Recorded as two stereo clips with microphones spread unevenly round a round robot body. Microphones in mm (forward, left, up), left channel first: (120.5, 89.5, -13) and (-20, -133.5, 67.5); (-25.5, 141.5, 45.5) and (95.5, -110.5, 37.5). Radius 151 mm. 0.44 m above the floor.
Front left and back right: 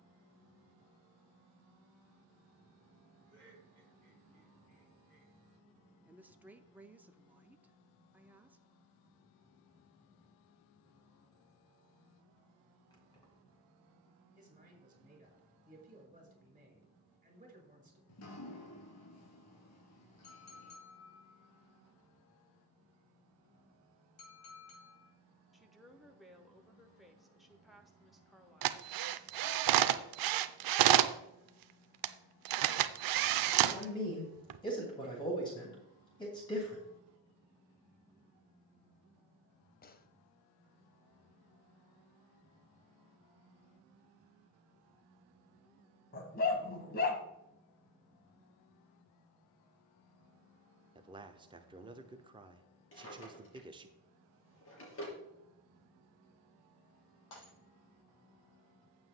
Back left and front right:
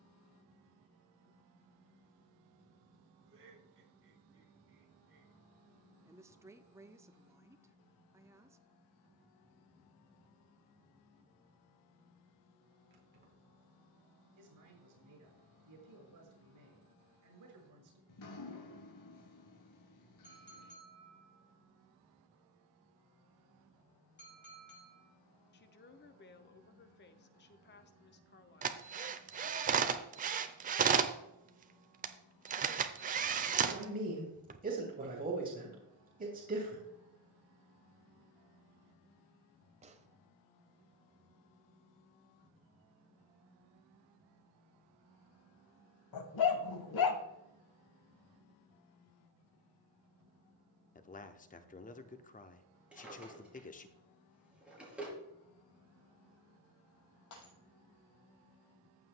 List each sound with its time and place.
3.2 s laughter: 20° right, 5 m
6.0 s a woman speaking: 5° right, 0.8 m
12.9 s keys jangling: 15° right, 3 m
14.3 s a man speaking: 55° right, 5.5 m
18.1 s dripping: 100° left, 1.5 m
20.2 s a clink: 65° left, 3.5 m
25.5 s a woman speaking: 120° left, 0.9 m
28.6 s a drill: 125° right, 0.6 m
33.6 s a man speaking: 5° right, 3 m
39.8 s a gunshot: 5° left, 0.9 m
46.1 s a dog barking: 115° left, 1.2 m
51.0 s a man speaking: 150° left, 0.8 m
52.9 s a drawer: 20° left, 5.5 m
57.3 s breaking glass: 95° left, 4 m